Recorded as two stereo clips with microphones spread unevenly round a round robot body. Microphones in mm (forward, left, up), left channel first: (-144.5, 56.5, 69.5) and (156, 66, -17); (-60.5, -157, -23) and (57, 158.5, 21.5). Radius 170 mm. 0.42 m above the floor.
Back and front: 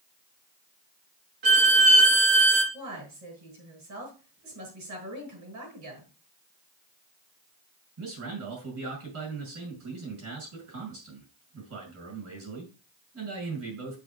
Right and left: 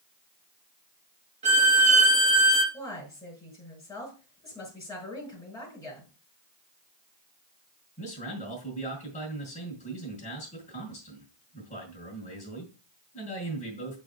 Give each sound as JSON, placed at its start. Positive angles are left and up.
{"t": 1.4, "sound": "a violin", "azimuth_deg": 0, "distance_m": 3.0}
{"t": 2.7, "sound": "a woman speaking", "azimuth_deg": -30, "distance_m": 5.5}
{"t": 8.0, "sound": "a man speaking", "azimuth_deg": -40, "distance_m": 5.0}